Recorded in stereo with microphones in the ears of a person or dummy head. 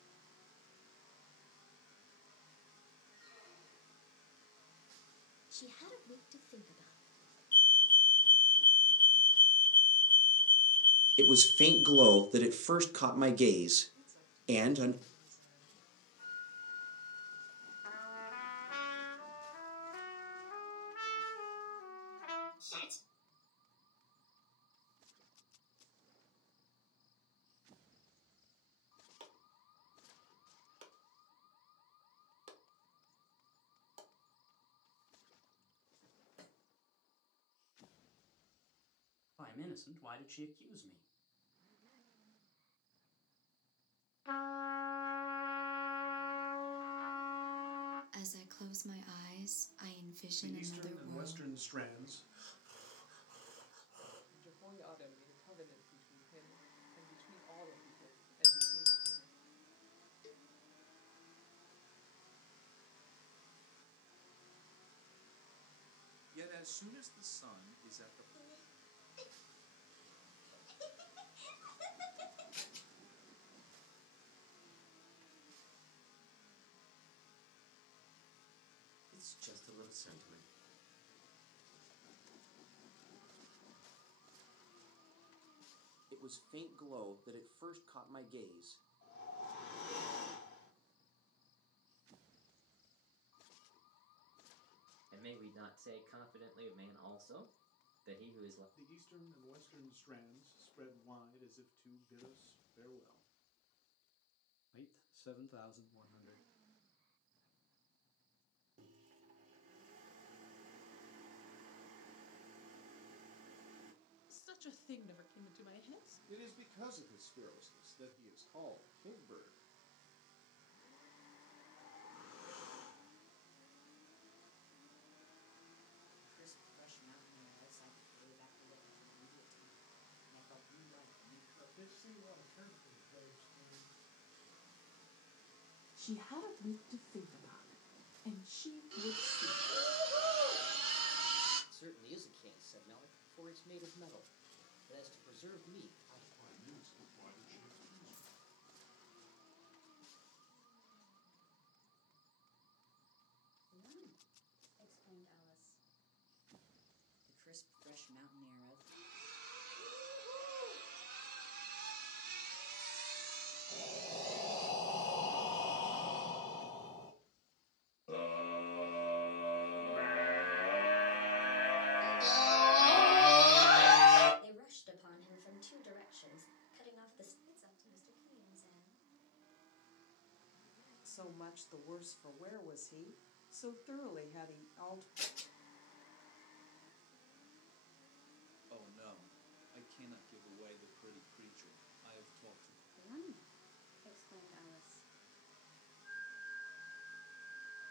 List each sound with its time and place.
3.1 s a squeak: 60° left (ahead or behind), 2 m
5.5 s a woman speaking: 35° left (ahead or behind), 0.7 m
7.5 s a fire alarm: 5° left (ahead or behind), 0.7 m
11.2 s a man speaking: 45° right (ahead or behind), 0.6 m
13.9 s a woman speaking: 70° right (ahead or behind), 1.0 m
16.2 s a flute: 70° left (ahead or behind), 2 m
17.8 s a trumpet: 65° left (ahead or behind), 1.1 m
22.6 s a shout: 10° left (ahead or behind), 1.0 m
29.2 s chopping: 40° right (ahead or behind), 0.7 m
36.0 s a drawer: 65° left (ahead or behind), 1.6 m
39.4 s a man speaking: 10° left (ahead or behind), 1.0 m
44.2 s a trumpet: 30° left (ahead or behind), 0.7 m
48.1 s a woman speaking: 50° right (ahead or behind), 0.6 m
50.4 s a man speaking: 65° right (ahead or behind), 1.0 m
52.3 s breathing: 75° right (ahead or behind), 1.4 m
54.3 s a woman speaking: 5° left (ahead or behind), 1.2 m
58.4 s a doorbell: 25° left (ahead or behind), 0.6 m
60.2 s a cowbell: 25° left (ahead or behind), 0.6 m
66.3 s a man speaking: 65° right (ahead or behind), 0.7 m
68.3 s laughter: 70° left (ahead or behind), 2.0 m
72.5 s scissors: 60° left (ahead or behind), 2.5 m
79.1 s a man speaking: 75° right (ahead or behind), 1.0 m
86.1 s a man speaking: 25° right (ahead or behind), 0.5 m
89.0 s a whoosh: 70° left (ahead or behind), 2 m
95.1 s a man speaking: 85° right, 0.6 m
98.8 s a man speaking: 10° left (ahead or behind), 0.7 m
104.7 s a man speaking: 80° left, 0.5 m
108.8 s a microwave: 45° right (ahead or behind), 0.6 m
114.3 s a woman speaking: 70° left (ahead or behind), 0.6 m
116.3 s a man speaking: 45° right (ahead or behind), 0.6 m
121.8 s a whoosh: 75° left (ahead or behind), 0.6 m
126.2 s a man speaking: 70° left (ahead or behind), 1.6 m
131.8 s a man speaking: 70° left (ahead or behind), 1.5 m
136.0 s a woman speaking: 20° left (ahead or behind), 0.5 m
138.9 s a splash: 35° right (ahead or behind), 0.9 m
141.7 s a man speaking: 35° left (ahead or behind), 0.7 m
146.4 s a man speaking: 50° left (ahead or behind), 1.4 m
148.1 s a dropped coin: 60° left (ahead or behind), 2.5 m
153.7 s a woman speaking: 45° left (ahead or behind), 1.7 m
157.3 s a man speaking: 55° right (ahead or behind), 0.7 m
158.9 s a splash: 55° right (ahead or behind), 1.0 m
163.7 s breathing: 40° left (ahead or behind), 2 m
168.1 s a scream: 50° left (ahead or behind), 1.8 m
174.4 s a woman speaking: 75° left (ahead or behind), 1.9 m
177.5 s a woman speaking: 70° right (ahead or behind), 1.2 m
181.1 s a woman speaking: 40° left (ahead or behind), 0.7 m
185.2 s scissors: 55° left (ahead or behind), 2 m
188.7 s a man speaking: 50° right (ahead or behind), 0.8 m
193.0 s a woman speaking: 5° right (ahead or behind), 0.6 m
196.0 s a flute: 10° left (ahead or behind), 1.5 m